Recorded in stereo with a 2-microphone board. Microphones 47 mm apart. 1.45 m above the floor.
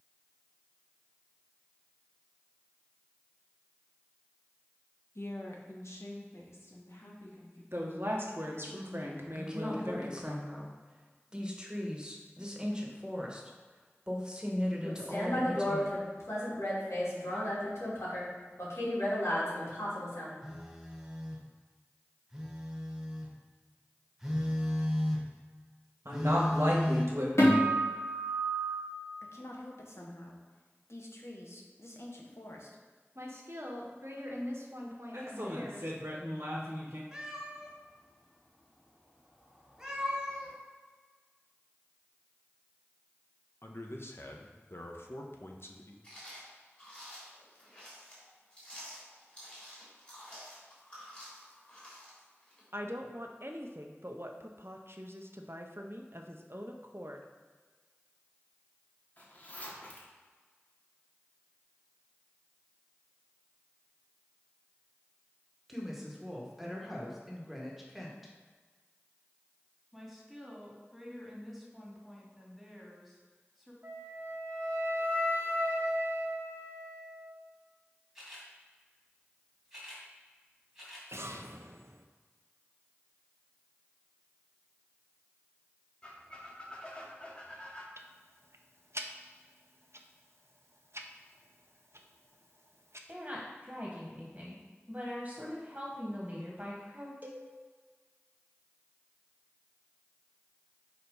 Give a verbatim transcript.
Those last words from Frank I made cannot Willie very worry sad. somehow. These trees, this ancient forest, both seem knitted You would into all stand by the door with a pleasant red face drawn up into a pucker, while Katie read aloud some impossible sound. I'm not likely to have... I cannot help it somehow. These trees, this ancient forest. My skill, greater in this one point. Excellent, said Breton, laughing again. Under this head, there are four points of each. I don't want anything but what Papa chooses to buy for me of his own accord. To Missus Wolfe at her house in Greenwich, Kent. My skill, greater in this one point than theirs, Sir... They're not dragging anything, but are sort of helping the leader by crouching.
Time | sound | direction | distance
5.2 | a woman speaking | 75° left (ahead or behind) | 1.1 m
7.7 | a woman speaking | 55° right (ahead or behind) | 1.4 m
9.3 | a woman speaking | 15° right (ahead or behind) | 1.4 m
14.8 | a woman speaking | 85° left | 3 m
20.4 | a phone buzzing | 10° right (ahead or behind) | 1.1 m
26.1 | a woman speaking | 75° right (ahead or behind) | 1.4 m
27.4 | a guitar | 75° left (ahead or behind) | 3 m
29.2 | a woman speaking | 70° left (ahead or behind) | 1.3 m
33.1 | a woman speaking | 65° right (ahead or behind) | 1.5 m
35.1 | a man speaking | 70° right (ahead or behind) | 1.4 m
37.1 | a cat meowing | 5° right (ahead or behind) | 1.9 m
43.6 | a man speaking | 55° left (ahead or behind) | 1.0 m
46.0 | chewing | 30° left (ahead or behind) | 3.5 m
52.7 | a woman speaking | 55° right (ahead or behind) | 0.6 m
59.2 | a zipper | 40° left (ahead or behind) | 1.5 m
65.7 | a woman speaking | centre (ahead or behind) | 1.6 m
69.9 | a woman speaking | 5° left (ahead or behind) | 2.5 m
73.8 | a flute | 50° right (ahead or behind) | 2.5 m
78.2 | a camera shutter | 10° right (ahead or behind) | 2.5 m
81.1 | an explosion | 70° right (ahead or behind) | 0.5 m
86.0 | a squeak | 20° left (ahead or behind) | 1.2 m
88.0 | ticking | 70° right (ahead or behind) | 0.6 m
93.1 | a woman speaking | 25° right (ahead or behind) | 1.4 m
97.2 | a cowbell | 45° right (ahead or behind) | 1.1 m